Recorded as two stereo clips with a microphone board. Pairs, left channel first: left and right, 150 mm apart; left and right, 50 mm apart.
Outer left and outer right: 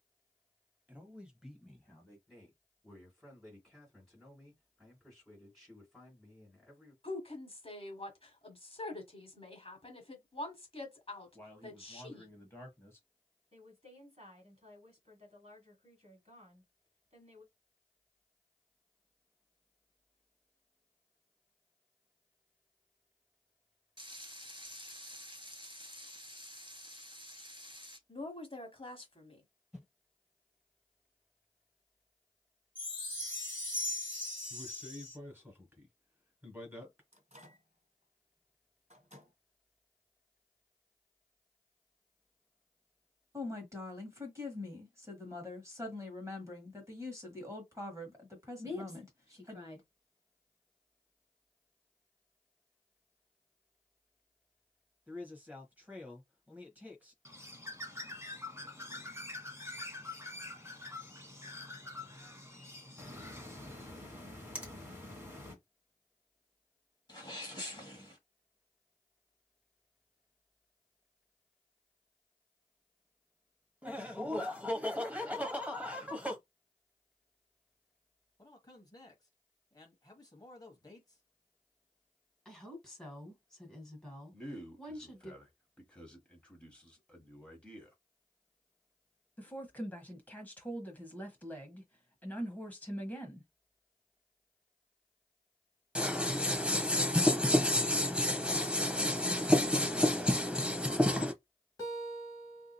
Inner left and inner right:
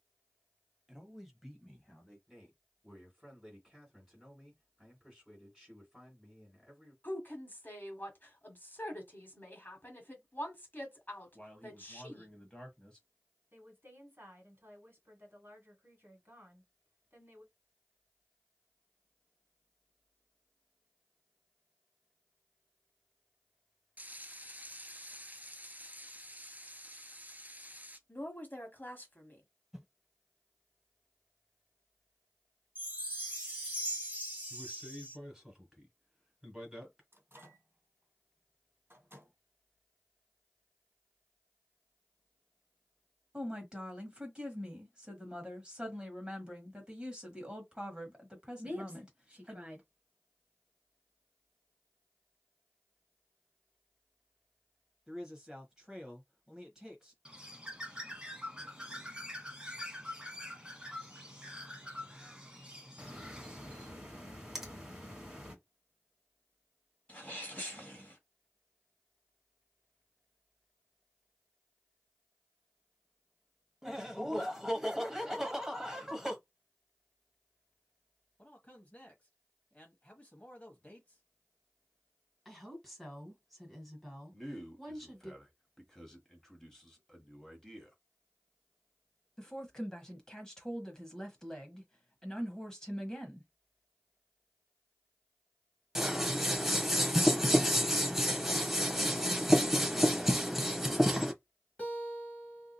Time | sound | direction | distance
0.9 | a man speaking | 10° right (ahead or behind) | 1.1 m
2.3 | a man speaking | centre (ahead or behind) | 1.8 m
7.0 | a woman speaking | 40° left (ahead or behind) | 1.5 m
11.3 | a man speaking | 15° left (ahead or behind) | 1.1 m
13.5 | a woman speaking | 50° right (ahead or behind) | 1.6 m
24.0 | frying | 35° right (ahead or behind) | 0.6 m
28.1 | a woman speaking | 40° left (ahead or behind) | 1.3 m
29.7 | a whoosh | 5° right (ahead or behind) | 1.6 m
32.8 | a chime | 30° right (ahead or behind) | 1.7 m
34.5 | a man speaking | 10° right (ahead or behind) | 1.9 m
37.1 | a microwave | 50° right (ahead or behind) | 2.0 m
43.3 | a woman speaking | 20° right (ahead or behind) | 1.4 m
48.6 | a woman speaking | 25° right (ahead or behind) | 0.9 m
55.1 | a man speaking | 10° right (ahead or behind) | 1.0 m
57.2 | a bird | 20° right (ahead or behind) | 0.9 m
63.0 | a hiss | 15° right (ahead or behind) | 1.6 m
64.5 | a finger snap | 10° right (ahead or behind) | 1.9 m
67.1 | a sneeze | 25° left (ahead or behind) | 1.6 m
73.8 | laughter | 10° right (ahead or behind) | 0.9 m
78.4 | a man speaking | 25° left (ahead or behind) | 1.1 m
82.5 | a woman speaking | 5° left (ahead or behind) | 2 m
84.3 | a man speaking | 10° left (ahead or behind) | 1.2 m
89.4 | a woman speaking | 10° left (ahead or behind) | 1.1 m
96.0 | scissors | 5° right (ahead or behind) | 0.6 m
101.8 | a guitar | 25° left (ahead or behind) | 1.7 m